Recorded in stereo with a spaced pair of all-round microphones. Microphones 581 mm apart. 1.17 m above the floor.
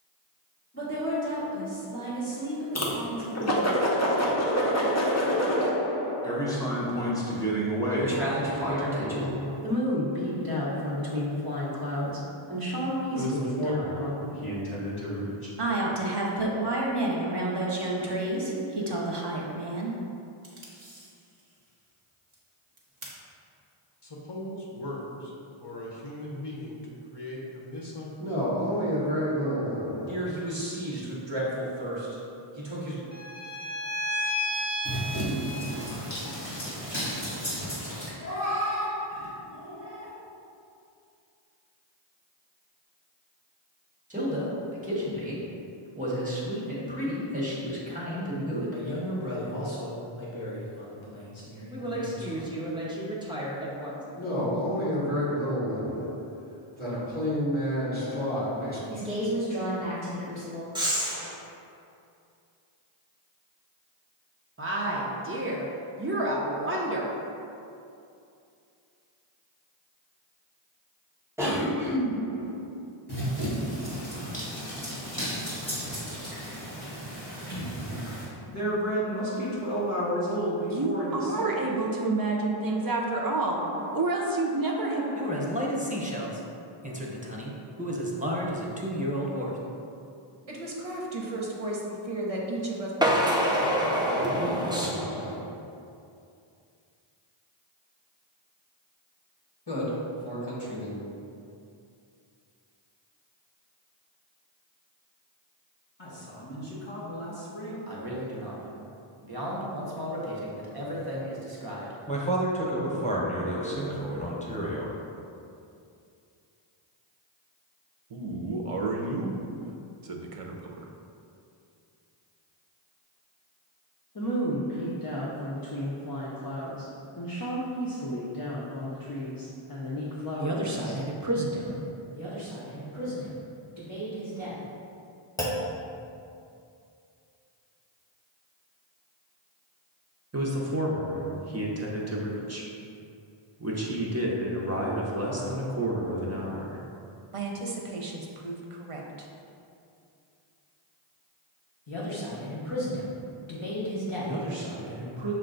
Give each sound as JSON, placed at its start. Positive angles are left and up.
{"t": 0.7, "sound": "a woman speaking", "side_deg": 20, "distance_m": 1.8}
{"t": 2.8, "sound": "a whoosh", "side_deg": 25, "distance_m": 0.7}
{"t": 6.2, "sound": "a man speaking", "side_deg": 5, "distance_m": 0.8}
{"t": 7.9, "sound": "a man speaking", "side_deg": -5, "distance_m": 0.9}
{"t": 9.6, "sound": "a woman speaking", "side_deg": -40, "distance_m": 0.9}
{"t": 13.2, "sound": "a man speaking", "side_deg": 55, "distance_m": 2.0}
{"t": 15.6, "sound": "a woman speaking", "side_deg": -45, "distance_m": 0.7}
{"t": 20.4, "sound": "tape being pulled", "side_deg": -60, "distance_m": 0.9}
{"t": 24.0, "sound": "a man speaking", "side_deg": 45, "distance_m": 0.8}
{"t": 28.2, "sound": "a man speaking", "side_deg": -45, "distance_m": 1.0}
{"t": 30.1, "sound": "a man speaking", "side_deg": -50, "distance_m": 1.0}
{"t": 33.1, "sound": "a violin", "side_deg": 40, "distance_m": 1.5}
{"t": 34.9, "sound": "running footsteps", "side_deg": 15, "distance_m": 1.2}
{"t": 38.2, "sound": "a cat meowing", "side_deg": 30, "distance_m": 1.3}
{"t": 44.1, "sound": "a man speaking", "side_deg": -15, "distance_m": 1.4}
{"t": 48.7, "sound": "a man speaking", "side_deg": 55, "distance_m": 0.7}
{"t": 51.7, "sound": "a woman speaking", "side_deg": -10, "distance_m": 1.0}
{"t": 54.2, "sound": "a man speaking", "side_deg": 15, "distance_m": 1.8}
{"t": 58.9, "sound": "a woman speaking", "side_deg": -10, "distance_m": 1.1}
{"t": 60.8, "sound": "breathing", "side_deg": -10, "distance_m": 0.9}
{"t": 64.6, "sound": "a woman speaking", "side_deg": -25, "distance_m": 0.6}
{"t": 71.4, "sound": "a cough", "side_deg": -5, "distance_m": 1.3}
{"t": 73.1, "sound": "running footsteps", "side_deg": 20, "distance_m": 1.2}
{"t": 78.5, "sound": "a woman speaking", "side_deg": 60, "distance_m": 1.7}
{"t": 80.7, "sound": "a woman speaking", "side_deg": -40, "distance_m": 0.5}
{"t": 85.2, "sound": "a man speaking", "side_deg": -15, "distance_m": 0.6}
{"t": 90.5, "sound": "a woman speaking", "side_deg": -75, "distance_m": 0.9}
{"t": 93.0, "sound": "a drill", "side_deg": -10, "distance_m": 0.5}
{"t": 99.7, "sound": "a man speaking", "side_deg": 45, "distance_m": 1.3}
{"t": 106.0, "sound": "a man speaking", "side_deg": 55, "distance_m": 1.6}
{"t": 107.9, "sound": "a man speaking", "side_deg": -40, "distance_m": 0.8}
{"t": 112.1, "sound": "a man speaking", "side_deg": 15, "distance_m": 0.7}
{"t": 118.1, "sound": "a man speaking", "side_deg": -70, "distance_m": 0.6}
{"t": 124.2, "sound": "a woman speaking", "side_deg": 40, "distance_m": 0.5}
{"t": 130.4, "sound": "a man speaking", "side_deg": -30, "distance_m": 0.5}
{"t": 132.1, "sound": "a man speaking", "side_deg": 25, "distance_m": 1.6}
{"t": 135.4, "sound": "a clunk", "side_deg": 5, "distance_m": 0.5}
{"t": 140.3, "sound": "a man speaking", "side_deg": -25, "distance_m": 0.7}
{"t": 147.3, "sound": "a woman speaking", "side_deg": -65, "distance_m": 0.7}
{"t": 151.9, "sound": "a man speaking", "side_deg": 55, "distance_m": 1.2}
{"t": 154.2, "sound": "a man speaking", "side_deg": -50, "distance_m": 1.2}